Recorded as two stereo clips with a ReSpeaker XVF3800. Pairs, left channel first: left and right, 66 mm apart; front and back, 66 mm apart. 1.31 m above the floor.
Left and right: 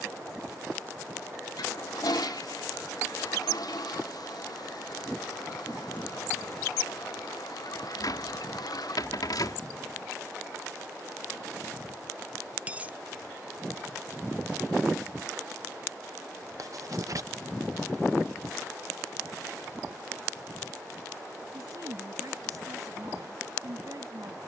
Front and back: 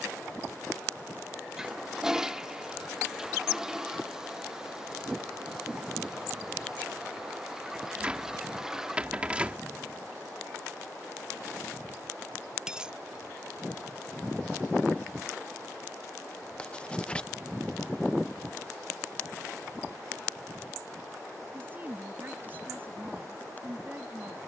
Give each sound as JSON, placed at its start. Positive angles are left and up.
{"t": 1.6, "sound": "a toilet flushing", "azimuth_deg": 100}
{"t": 8.0, "sound": "a cupboard door", "azimuth_deg": 105}
{"t": 12.7, "sound": "a dropped coin", "azimuth_deg": -120}
{"t": 16.6, "sound": "writing", "azimuth_deg": -75}
{"t": 21.5, "sound": "a woman speaking", "azimuth_deg": -120}